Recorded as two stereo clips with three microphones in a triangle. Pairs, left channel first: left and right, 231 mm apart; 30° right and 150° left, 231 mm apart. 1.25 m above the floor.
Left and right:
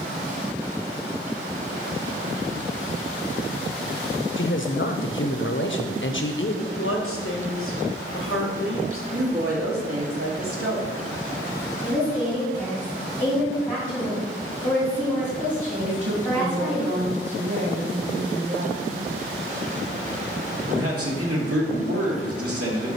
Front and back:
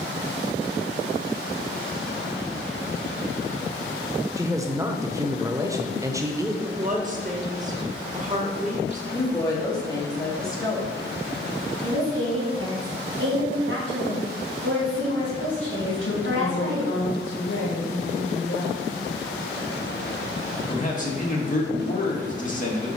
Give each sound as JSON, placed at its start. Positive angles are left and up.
{"t": 4.4, "sound": "a man speaking", "azimuth_deg": 75, "distance_m": 0.9}
{"t": 6.6, "sound": "a woman speaking", "azimuth_deg": 100, "distance_m": 1.4}
{"t": 9.1, "sound": "a woman speaking", "azimuth_deg": -105, "distance_m": 2.0}
{"t": 11.8, "sound": "a woman speaking", "azimuth_deg": 170, "distance_m": 3.5}
{"t": 15.8, "sound": "a woman speaking", "azimuth_deg": -60, "distance_m": 2.0}
{"t": 20.7, "sound": "a man speaking", "azimuth_deg": -85, "distance_m": 2.0}